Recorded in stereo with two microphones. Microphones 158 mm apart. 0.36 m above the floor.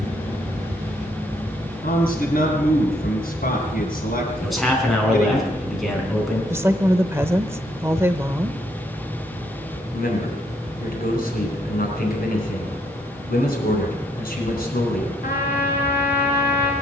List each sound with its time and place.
1.8 s a man speaking: 70° left (ahead or behind), 2.5 m
4.4 s a man speaking: centre (ahead or behind), 4.5 m
6.5 s a woman speaking: 15° right (ahead or behind), 0.9 m
9.9 s a man speaking: 75° left (ahead or behind), 4 m
15.2 s a trumpet: 75° left (ahead or behind), 3.5 m